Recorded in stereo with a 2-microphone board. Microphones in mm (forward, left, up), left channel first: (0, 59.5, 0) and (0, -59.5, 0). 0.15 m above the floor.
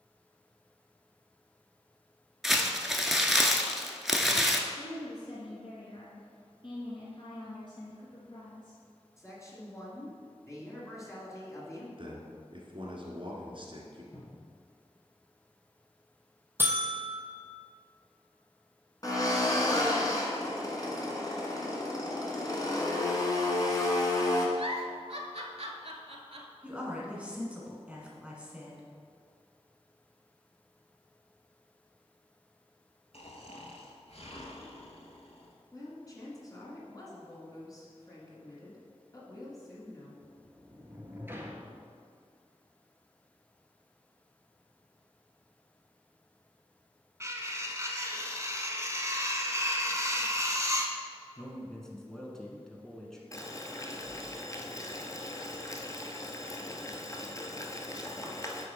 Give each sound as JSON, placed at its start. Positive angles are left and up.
{"t": 2.4, "sound": "crumpling", "side_deg": 0, "distance_m": 0.7}
{"t": 4.7, "sound": "a woman speaking", "side_deg": 50, "distance_m": 1.7}
{"t": 9.2, "sound": "a man speaking", "side_deg": 25, "distance_m": 1.7}
{"t": 12.0, "sound": "a man speaking", "side_deg": -50, "distance_m": 1.5}
{"t": 14.1, "sound": "a cupboard door", "side_deg": 30, "distance_m": 1.5}
{"t": 16.6, "sound": "a buzzer", "side_deg": -20, "distance_m": 1.0}
{"t": 19.0, "sound": "a drill", "side_deg": 35, "distance_m": 1.3}
{"t": 24.6, "sound": "a giggle", "side_deg": -65, "distance_m": 0.8}
{"t": 26.6, "sound": "a woman speaking", "side_deg": -10, "distance_m": 1.5}
{"t": 33.1, "sound": "snoring", "side_deg": 65, "distance_m": 1.0}
{"t": 35.7, "sound": "a woman speaking", "side_deg": 30, "distance_m": 1.8}
{"t": 40.2, "sound": "a sliding door", "side_deg": -20, "distance_m": 0.9}
{"t": 47.2, "sound": "cutlery clinking", "side_deg": -25, "distance_m": 0.7}
{"t": 51.4, "sound": "a man speaking", "side_deg": 5, "distance_m": 1.2}
{"t": 53.3, "sound": "boiling", "side_deg": 30, "distance_m": 0.8}